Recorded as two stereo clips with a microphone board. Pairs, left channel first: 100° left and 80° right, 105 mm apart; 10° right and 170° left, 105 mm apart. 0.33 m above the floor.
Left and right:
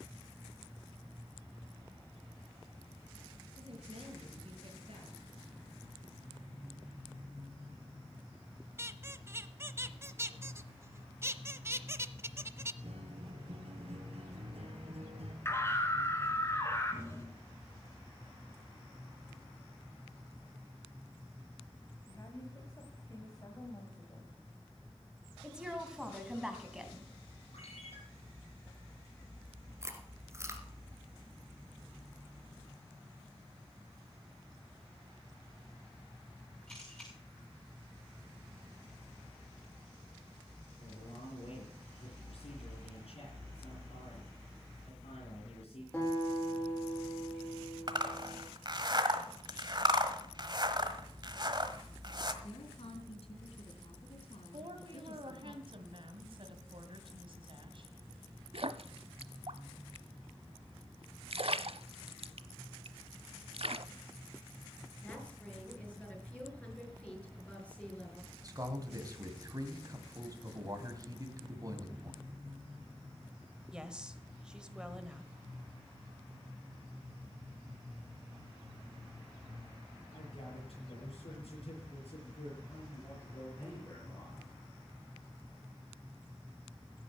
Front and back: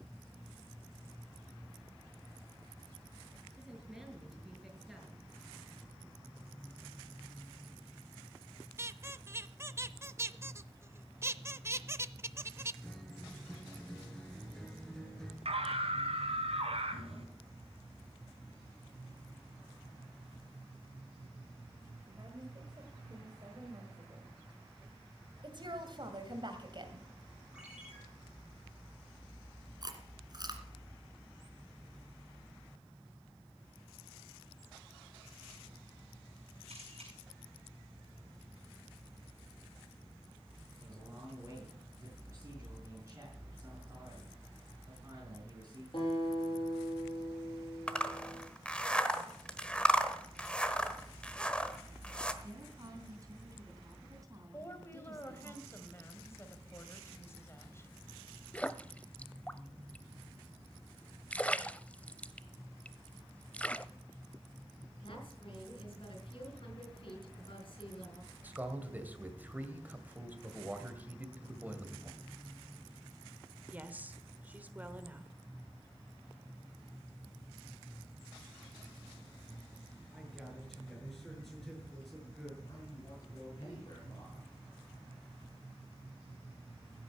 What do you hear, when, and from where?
3.6 s a woman speaking: 105° right, 5.5 m
8.8 s a squeak: 130° right, 0.6 m
12.8 s a guitar: 95° right, 2 m
15.4 s a scream: 165° left, 3 m
22.1 s a woman speaking: 140° left, 2 m
25.4 s a woman speaking: 160° right, 2.5 m
27.5 s a ringtone: 85° left, 6 m
29.8 s chewing: 145° right, 1.7 m
36.7 s a camera shutter: 175° right, 6.5 m
40.8 s a man speaking: 105° left, 4 m
45.9 s a guitar: 30° left, 7 m
47.9 s a zipper: 90° right, 1.3 m
52.4 s a woman speaking: 115° left, 3 m
54.5 s a woman speaking: 70° right, 2 m
58.5 s a splash: 90° right, 0.6 m
65.0 s a woman speaking: 20° left, 4.5 m
68.4 s a man speaking: 120° right, 2 m
73.7 s a woman speaking: 145° right, 1.3 m
80.1 s a man speaking: 75° left, 7.5 m
82.6 s a man speaking: 40° left, 5.5 m